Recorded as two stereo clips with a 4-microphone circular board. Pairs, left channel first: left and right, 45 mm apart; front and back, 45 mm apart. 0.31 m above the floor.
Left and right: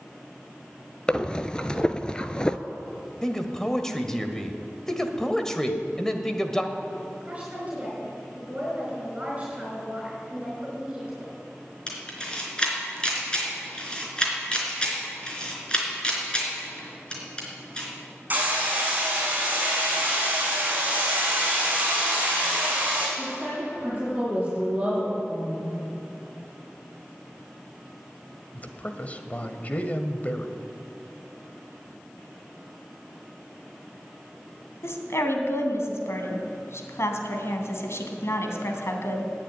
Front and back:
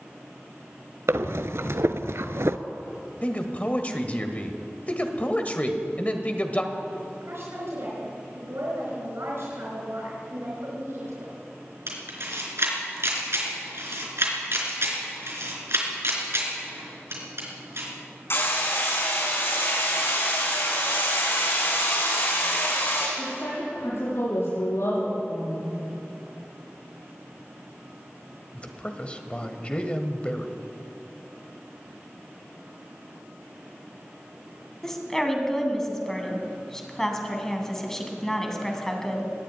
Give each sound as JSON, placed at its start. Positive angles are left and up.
{"t": 1.1, "sound": "breathing", "azimuth_deg": 165, "distance_m": 0.7}
{"t": 3.2, "sound": "a man speaking", "azimuth_deg": 20, "distance_m": 1.4}
{"t": 5.7, "sound": "a cowbell", "azimuth_deg": 120, "distance_m": 1.8}
{"t": 7.2, "sound": "a woman speaking", "azimuth_deg": -155, "distance_m": 4.5}
{"t": 11.9, "sound": "a camera shutter", "azimuth_deg": 160, "distance_m": 4.0}
{"t": 18.3, "sound": "hammering", "azimuth_deg": -30, "distance_m": 5.5}
{"t": 23.2, "sound": "a woman speaking", "azimuth_deg": -15, "distance_m": 8.0}
{"t": 28.5, "sound": "a man speaking", "azimuth_deg": 55, "distance_m": 1.3}
{"t": 34.8, "sound": "a woman speaking", "azimuth_deg": 80, "distance_m": 2.5}